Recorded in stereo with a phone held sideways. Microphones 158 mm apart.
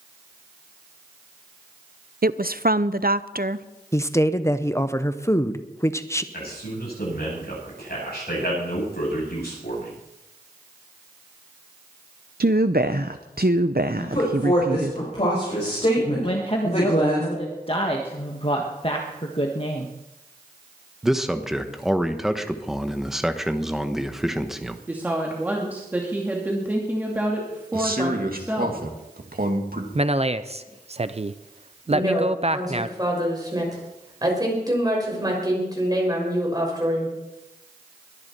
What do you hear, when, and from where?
2.2 s a woman speaking: 70° right (ahead or behind), 0.6 m
3.9 s a woman speaking: 15° left (ahead or behind), 0.9 m
6.3 s a man speaking: 80° left, 8.5 m
12.4 s a woman speaking: 75° right (ahead or behind), 0.6 m
14.0 s a woman speaking: 40° left (ahead or behind), 5.5 m
16.2 s a man speaking: 35° left (ahead or behind), 1.4 m
21.0 s a man speaking: centre (ahead or behind), 1.2 m
24.9 s a woman speaking: 10° right (ahead or behind), 2.5 m
27.7 s a man speaking: 70° right (ahead or behind), 2 m
29.9 s a man speaking: 40° right (ahead or behind), 0.6 m
31.9 s a woman speaking: 25° right (ahead or behind), 5.5 m